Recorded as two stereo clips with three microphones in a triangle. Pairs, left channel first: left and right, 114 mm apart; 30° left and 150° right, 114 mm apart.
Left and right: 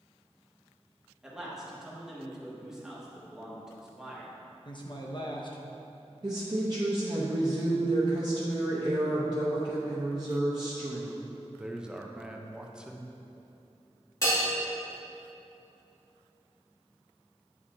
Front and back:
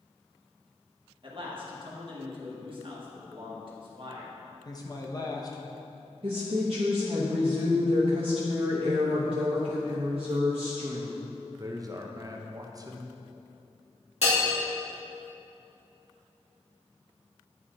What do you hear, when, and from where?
1.2 s a man speaking: 175° right, 1.5 m
4.7 s a man speaking: 70° left, 0.9 m
6.2 s a woman speaking: 135° right, 0.9 m
11.6 s a man speaking: 170° right, 0.5 m
14.2 s a bell: 30° left, 2 m